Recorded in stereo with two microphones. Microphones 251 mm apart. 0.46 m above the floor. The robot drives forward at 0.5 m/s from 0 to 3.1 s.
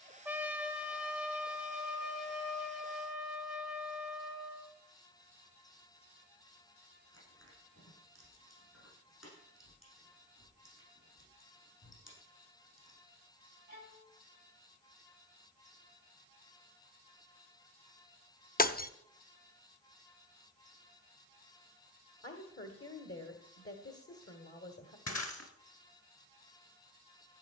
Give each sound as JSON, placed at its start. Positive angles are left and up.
{"t": 0.2, "sound": "a trumpet", "side_deg": -5, "distance_m": 0.9}
{"t": 7.1, "sound": "crushing", "side_deg": 75, "distance_m": 8.0}
{"t": 13.7, "sound": "a violin", "side_deg": 50, "distance_m": 3.5}
{"t": 18.6, "sound": "breaking glass", "side_deg": 35, "distance_m": 0.6}
{"t": 22.2, "sound": "a woman speaking", "side_deg": 60, "distance_m": 1.5}
{"t": 25.1, "sound": "breaking glass", "side_deg": 70, "distance_m": 1.8}